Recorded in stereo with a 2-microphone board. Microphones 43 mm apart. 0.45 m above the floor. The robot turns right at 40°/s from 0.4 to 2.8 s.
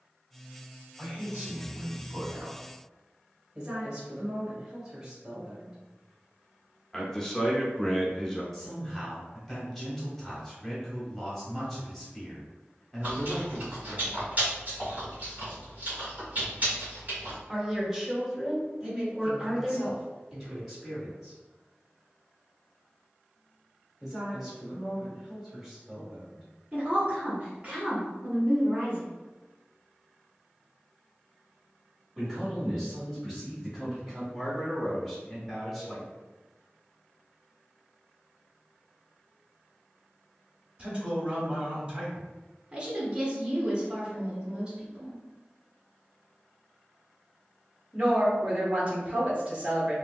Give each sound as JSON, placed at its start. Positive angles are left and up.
{"t": 1.0, "sound": "a man speaking", "azimuth_deg": -110, "distance_m": 1.4}
{"t": 3.5, "sound": "a woman speaking", "side_deg": -15, "distance_m": 1.5}
{"t": 6.9, "sound": "a man speaking", "side_deg": 10, "distance_m": 0.7}
{"t": 8.5, "sound": "a man speaking", "side_deg": 5, "distance_m": 1.2}
{"t": 13.0, "sound": "chewing", "side_deg": -40, "distance_m": 1.6}
{"t": 17.5, "sound": "a woman speaking", "side_deg": -10, "distance_m": 1.0}
{"t": 18.8, "sound": "a man speaking", "side_deg": -15, "distance_m": 2.0}
{"t": 24.0, "sound": "a woman speaking", "side_deg": -5, "distance_m": 1.5}
{"t": 26.7, "sound": "a woman speaking", "side_deg": -30, "distance_m": 1.5}
{"t": 32.1, "sound": "a man speaking", "side_deg": -5, "distance_m": 1.7}
{"t": 34.3, "sound": "a man speaking", "side_deg": 10, "distance_m": 1.0}
{"t": 40.8, "sound": "a man speaking", "side_deg": -25, "distance_m": 1.1}
{"t": 42.7, "sound": "a woman speaking", "side_deg": -25, "distance_m": 1.0}
{"t": 47.9, "sound": "a woman speaking", "side_deg": -30, "distance_m": 1.1}